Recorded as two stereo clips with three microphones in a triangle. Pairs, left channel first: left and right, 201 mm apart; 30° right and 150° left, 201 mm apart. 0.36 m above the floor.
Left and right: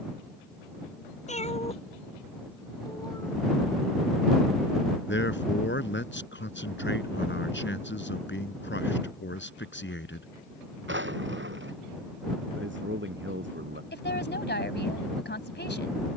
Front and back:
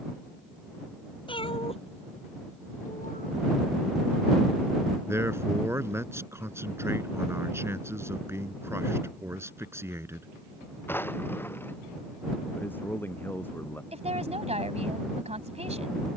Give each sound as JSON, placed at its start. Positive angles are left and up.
{"t": 1.3, "sound": "a cat meowing", "azimuth_deg": 35}
{"t": 5.1, "sound": "a man speaking", "azimuth_deg": 75}
{"t": 10.9, "sound": "a drawer", "azimuth_deg": -110}
{"t": 12.6, "sound": "a man speaking", "azimuth_deg": -110}
{"t": 13.9, "sound": "a woman speaking", "azimuth_deg": 100}